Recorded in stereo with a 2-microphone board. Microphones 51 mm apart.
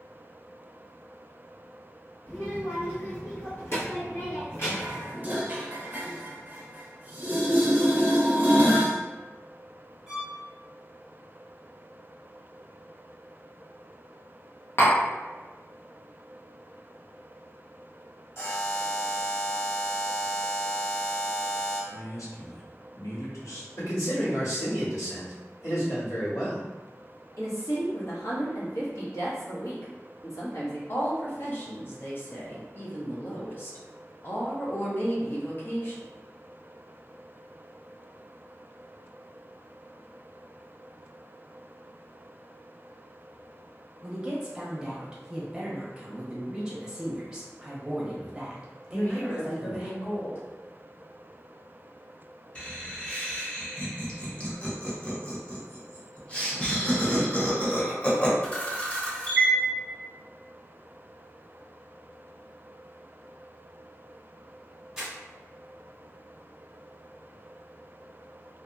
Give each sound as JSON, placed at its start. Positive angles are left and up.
{"t": 2.3, "sound": "a child speaking", "side_deg": 45, "distance_m": 1.6}
{"t": 4.8, "sound": "dishes clattering", "side_deg": -35, "distance_m": 0.7}
{"t": 10.1, "sound": "a violin", "side_deg": -5, "distance_m": 1.4}
{"t": 14.8, "sound": "tapping", "side_deg": 50, "distance_m": 0.7}
{"t": 18.4, "sound": "a buzzer", "side_deg": 50, "distance_m": 2.0}
{"t": 21.9, "sound": "a man speaking", "side_deg": 80, "distance_m": 0.9}
{"t": 23.8, "sound": "a man speaking", "side_deg": 85, "distance_m": 1.5}
{"t": 27.4, "sound": "a woman speaking", "side_deg": 80, "distance_m": 1.1}
{"t": 30.9, "sound": "a woman speaking", "side_deg": 45, "distance_m": 0.8}
{"t": 44.0, "sound": "a woman speaking", "side_deg": -15, "distance_m": 0.8}
{"t": 48.9, "sound": "a woman speaking", "side_deg": 55, "distance_m": 1.5}
{"t": 52.5, "sound": "laughter", "side_deg": 25, "distance_m": 1.0}
{"t": 58.4, "sound": "a camera shutter", "side_deg": 30, "distance_m": 1.5}
{"t": 65.0, "sound": "crumpling", "side_deg": -5, "distance_m": 1.7}